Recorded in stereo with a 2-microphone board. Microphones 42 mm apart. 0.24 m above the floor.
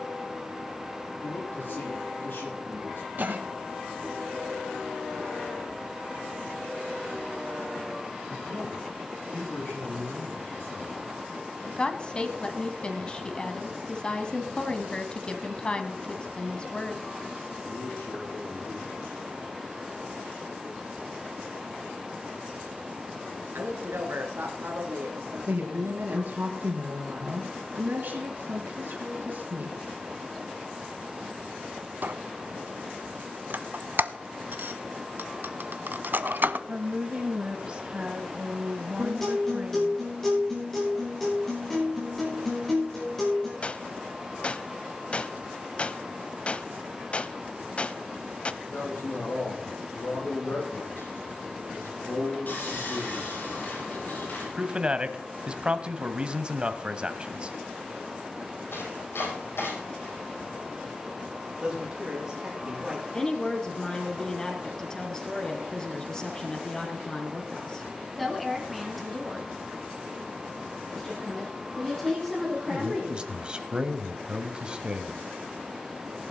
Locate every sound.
1.2 s a man speaking: 55° left (ahead or behind), 9 m
3.2 s a cough: 50° right (ahead or behind), 3.5 m
8.3 s a man speaking: 65° left (ahead or behind), 9.5 m
11.7 s a woman speaking: 25° left (ahead or behind), 1.6 m
17.6 s a man speaking: 70° left (ahead or behind), 6.5 m
23.6 s a woman speaking: 70° right (ahead or behind), 3 m
25.5 s a woman speaking: 50° right (ahead or behind), 3.5 m
32.0 s a squeak: 55° right (ahead or behind), 0.7 m
36.7 s a woman speaking: 25° right (ahead or behind), 1.1 m
39.0 s a guitar: 10° left (ahead or behind), 6 m
43.6 s a gunshot: 30° left (ahead or behind), 0.5 m
48.6 s a man speaking: 70° left (ahead or behind), 7.5 m
52.5 s sawing: 50° left (ahead or behind), 7.5 m
54.6 s a man speaking: 25° right (ahead or behind), 1.1 m
58.7 s chopping: 80° left, 7 m
61.6 s a man speaking: 15° right (ahead or behind), 6.5 m
63.1 s a woman speaking: 15° left (ahead or behind), 3.5 m
68.2 s a woman speaking: centre (ahead or behind), 2.5 m
70.9 s a woman speaking: 20° left (ahead or behind), 7 m
72.7 s a man speaking: 25° right (ahead or behind), 1.2 m